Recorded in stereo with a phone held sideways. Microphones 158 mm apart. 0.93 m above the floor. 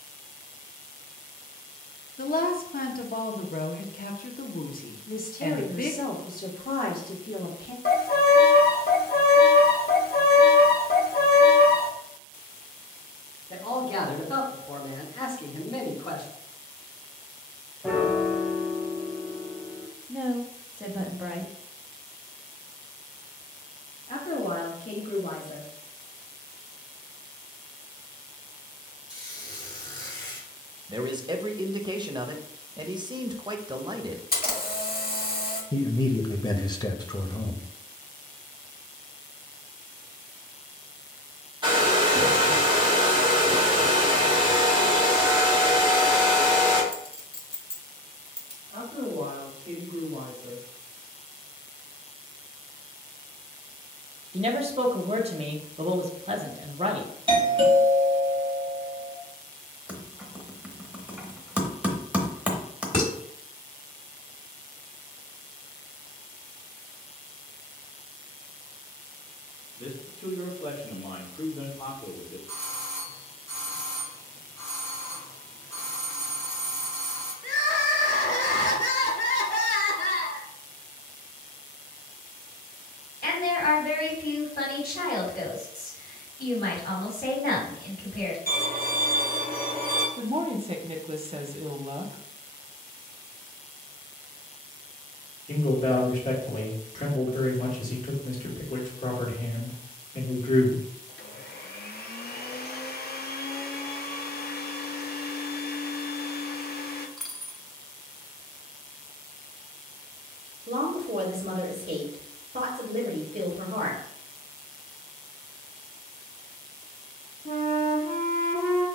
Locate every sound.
2.2 s a woman speaking: 70° left (ahead or behind), 0.7 m
5.1 s a woman speaking: 65° left (ahead or behind), 1.2 m
7.8 s a violin: 85° left, 0.7 m
13.5 s a man speaking: 30° left (ahead or behind), 1.3 m
17.8 s a piano: centre (ahead or behind), 0.6 m
20.1 s a woman speaking: 10° right (ahead or behind), 0.9 m
24.1 s a woman speaking: 50° left (ahead or behind), 1.4 m
29.1 s a squeak: 25° left (ahead or behind), 1.1 m
30.9 s a man speaking: 30° right (ahead or behind), 0.5 m
34.3 s a camera shutter: 70° left (ahead or behind), 1.5 m
35.7 s a man speaking: 25° left (ahead or behind), 0.6 m
41.6 s a hair dryer: 30° right (ahead or behind), 1.2 m
46.9 s a clink: 90° left, 1.5 m
48.7 s a woman speaking: 55° right (ahead or behind), 2 m
54.3 s a man speaking: 40° right (ahead or behind), 0.8 m
57.3 s a doorbell: 35° right (ahead or behind), 2 m
59.9 s typing on a keyboard: 10° right (ahead or behind), 0.8 m
62.9 s dishes clattering: 55° left (ahead or behind), 1.7 m
69.8 s a man speaking: 35° left (ahead or behind), 1.4 m
72.5 s a doorbell: 15° left (ahead or behind), 1.3 m
77.4 s crying: 55° left (ahead or behind), 1.5 m
83.2 s a woman speaking: 65° left (ahead or behind), 1.9 m
88.5 s a violin: 65° right (ahead or behind), 1.8 m
90.2 s a woman speaking: 40° right (ahead or behind), 0.7 m
95.5 s a man speaking: 55° left (ahead or behind), 1.5 m
101.1 s a blender: 80° left, 0.6 m
107.2 s a dropped coin: centre (ahead or behind), 1.1 m
110.7 s a woman speaking: 80° right, 1.2 m
117.5 s a flute: 55° left (ahead or behind), 1.7 m